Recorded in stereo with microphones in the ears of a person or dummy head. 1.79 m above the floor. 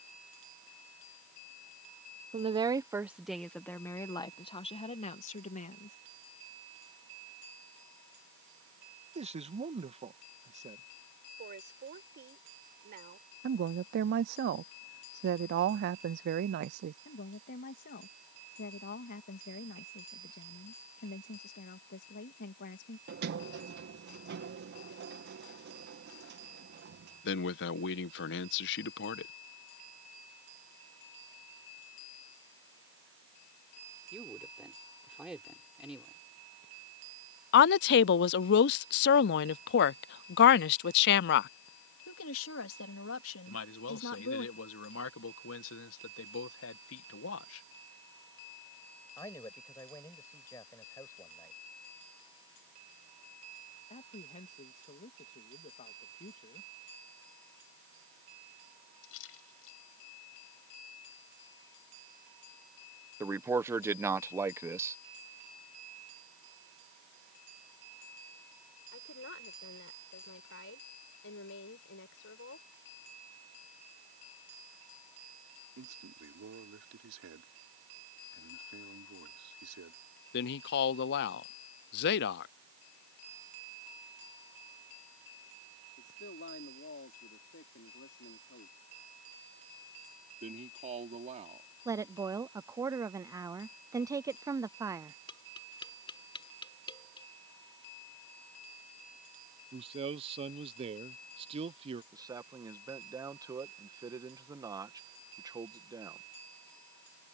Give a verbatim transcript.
From the very first days of their married life, Natasha had announced her demands. "This is wonderful," I said. For his four feet, mouth. "I'm going up there myself, so that it all happens very nicely." "I'm going up there myself, so that it all happens very nicely," said the gentleman, convincing to start off briskly and grasping. Then, without waiting for an answer, she departed. You would have been, if I had been, anyway. On the table was a roast sirloin of pork, garnished with shamrock. Who can assure us that an eruption You might as well say that it was a remarkable coincidence that they both had feet to wash. I knew it because I went in to see Jeff in his house one night. Apprehensive solicitude about the future. The reporter did not like this. I could not have done that, says my pride, and remains inexorable. Instantly, Laura lifted his head, and in a failing voice, he said, Then he called aloud, Zadok. It still lined the walls with a thick and glistening coat. Then he called aloud. Let it boil a quarter of an hour, then take it from the fire. Rousseau's son was there, still furious. The sapling is bent down to it and fitted into the notch, which holds it down.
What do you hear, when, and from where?
2.3 s a woman speaking: 30° right (ahead or behind); by 6.0 s 45° left (ahead or behind)
9.2 s a man speaking: 35° right (ahead or behind)
11.4 s a woman speaking: 55° right (ahead or behind)
13.4 s a woman speaking: 55° right (ahead or behind)
17.1 s a woman speaking: 55° left (ahead or behind)
23.1 s a sliding door: 60° right (ahead or behind)
27.2 s a man speaking: 65° left (ahead or behind)
34.1 s a man speaking: 5° right (ahead or behind)
37.5 s a woman speaking: 60° left (ahead or behind)
42.1 s a woman speaking: 85° left
43.5 s a man speaking: 80° left
49.2 s a man speaking: 15° left (ahead or behind)
53.9 s a man speaking: 40° left (ahead or behind)
59.0 s a splash: 75° left (ahead or behind)
63.2 s a man speaking: 15° right (ahead or behind)
68.9 s a woman speaking: 70° left (ahead or behind)
75.8 s a man speaking: 80° right
80.3 s a man speaking: 60° left (ahead or behind)
86.0 s a man speaking: 60° left (ahead or behind)
90.4 s a man speaking: 40° right (ahead or behind)
91.8 s a woman speaking: 15° right (ahead or behind)
95.3 s tapping: 25° left (ahead or behind)
99.7 s a man speaking: 30° right (ahead or behind)
102.1 s a man speaking: 20° right (ahead or behind)